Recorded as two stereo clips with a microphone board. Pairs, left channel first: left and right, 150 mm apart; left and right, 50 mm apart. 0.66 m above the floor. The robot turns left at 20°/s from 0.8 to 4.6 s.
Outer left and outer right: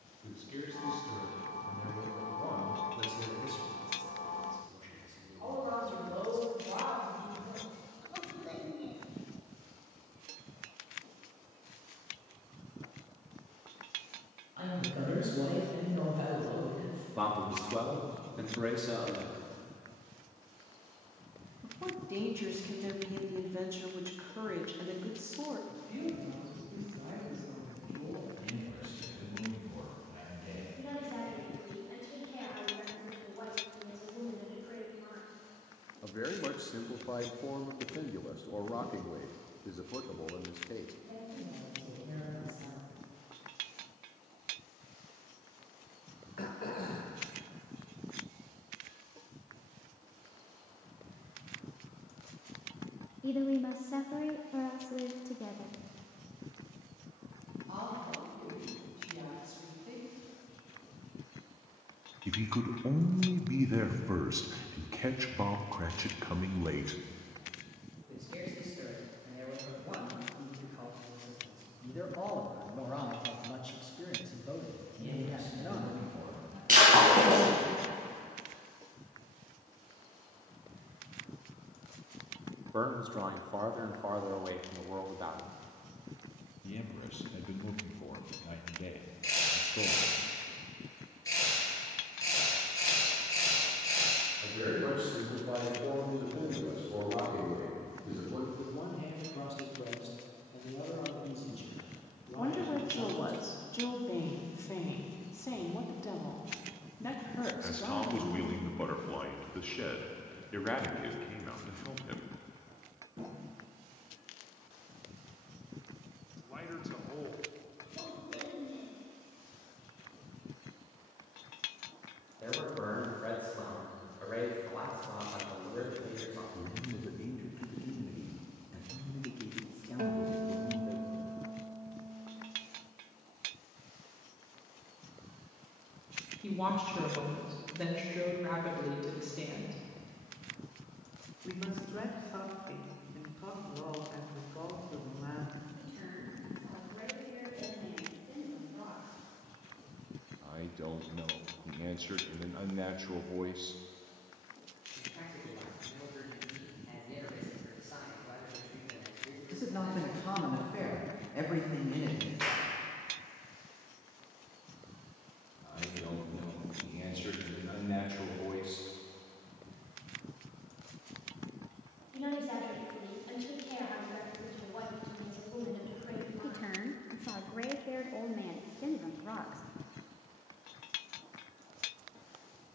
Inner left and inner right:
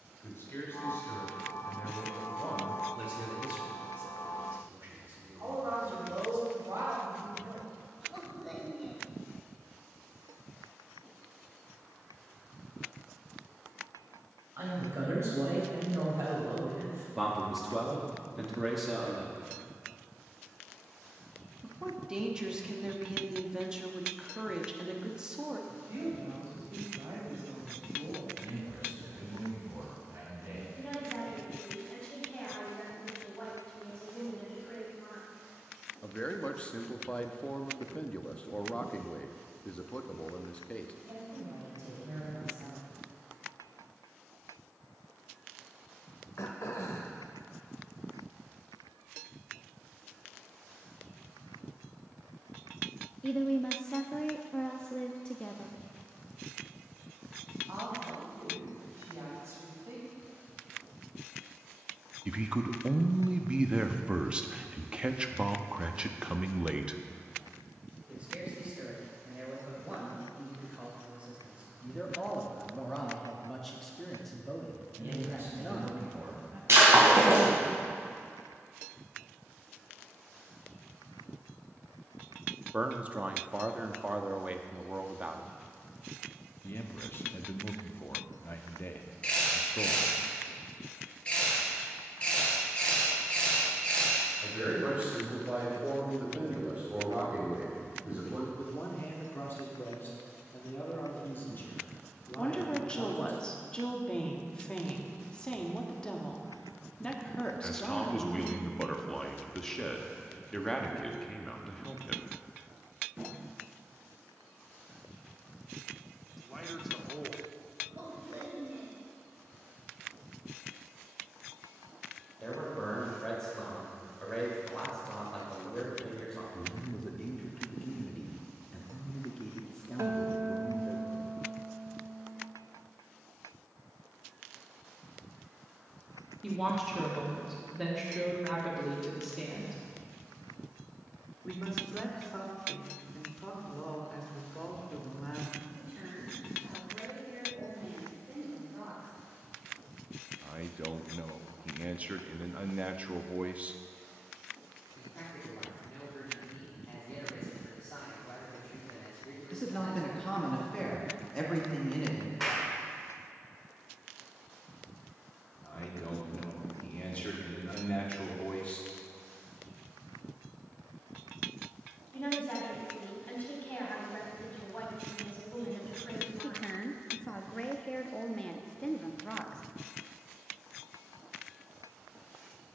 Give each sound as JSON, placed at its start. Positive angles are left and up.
{"t": 0.2, "sound": "a man speaking", "azimuth_deg": 60, "distance_m": 2.0}
{"t": 3.0, "sound": "a man speaking", "azimuth_deg": -35, "distance_m": 1.7}
{"t": 5.4, "sound": "a woman speaking", "side_deg": -70, "distance_m": 3.5}
{"t": 8.0, "sound": "a woman speaking", "side_deg": 0, "distance_m": 1.6}
{"t": 14.6, "sound": "a woman speaking", "side_deg": -65, "distance_m": 3.5}
{"t": 17.2, "sound": "a man speaking", "side_deg": -5, "distance_m": 1.1}
{"t": 21.6, "sound": "a woman speaking", "side_deg": -15, "distance_m": 1.1}
{"t": 25.7, "sound": "a woman speaking", "side_deg": -75, "distance_m": 3.5}
{"t": 28.4, "sound": "a man speaking", "side_deg": -60, "distance_m": 3.5}
{"t": 30.8, "sound": "a woman speaking", "side_deg": 20, "distance_m": 3.5}
{"t": 36.0, "sound": "a man speaking", "side_deg": 25, "distance_m": 0.6}
{"t": 41.0, "sound": "a woman speaking", "side_deg": -80, "distance_m": 3.5}
{"t": 46.4, "sound": "throat clearing", "side_deg": 75, "distance_m": 1.0}
{"t": 53.2, "sound": "a woman speaking", "side_deg": 15, "distance_m": 0.6}
{"t": 57.7, "sound": "a woman speaking", "side_deg": -75, "distance_m": 3.5}
{"t": 62.2, "sound": "a man speaking", "side_deg": -20, "distance_m": 0.5}
{"t": 68.1, "sound": "a man speaking", "side_deg": -25, "distance_m": 3.0}
{"t": 71.8, "sound": "a man speaking", "side_deg": 5, "distance_m": 1.0}
{"t": 75.0, "sound": "a man speaking", "side_deg": -60, "distance_m": 3.0}
{"t": 76.7, "sound": "breaking glass", "side_deg": -65, "distance_m": 3.5}
{"t": 82.7, "sound": "a man speaking", "side_deg": -25, "distance_m": 0.7}
{"t": 86.6, "sound": "a man speaking", "side_deg": 50, "distance_m": 0.8}
{"t": 89.2, "sound": "a camera shutter", "side_deg": 20, "distance_m": 3.0}
{"t": 94.4, "sound": "a man speaking", "side_deg": -30, "distance_m": 3.5}
{"t": 98.6, "sound": "a man speaking", "side_deg": 45, "distance_m": 1.8}
{"t": 102.4, "sound": "a woman speaking", "side_deg": 20, "distance_m": 1.1}
{"t": 107.6, "sound": "a man speaking", "side_deg": 10, "distance_m": 1.0}
{"t": 113.2, "sound": "a thud", "side_deg": -35, "distance_m": 3.5}
{"t": 116.4, "sound": "a man speaking", "side_deg": 0, "distance_m": 1.1}
{"t": 117.8, "sound": "a woman speaking", "side_deg": -40, "distance_m": 3.0}
{"t": 122.4, "sound": "a man speaking", "side_deg": 10, "distance_m": 2.5}
{"t": 126.5, "sound": "a man speaking", "side_deg": 20, "distance_m": 0.9}
{"t": 130.0, "sound": "a guitar", "side_deg": -70, "distance_m": 0.5}
{"t": 136.4, "sound": "a woman speaking", "side_deg": -5, "distance_m": 1.5}
{"t": 141.4, "sound": "a man speaking", "side_deg": 10, "distance_m": 1.7}
{"t": 145.8, "sound": "a woman speaking", "side_deg": -45, "distance_m": 3.0}
{"t": 150.4, "sound": "a man speaking", "side_deg": -30, "distance_m": 0.5}
{"t": 154.9, "sound": "a man speaking", "side_deg": 30, "distance_m": 1.8}
{"t": 159.5, "sound": "a man speaking", "side_deg": 15, "distance_m": 1.2}
{"t": 162.4, "sound": "a clap", "side_deg": 0, "distance_m": 1.8}
{"t": 165.6, "sound": "a man speaking", "side_deg": 30, "distance_m": 1.5}
{"t": 172.1, "sound": "a woman speaking", "side_deg": 35, "distance_m": 4.0}
{"t": 176.4, "sound": "a woman speaking", "side_deg": 20, "distance_m": 0.7}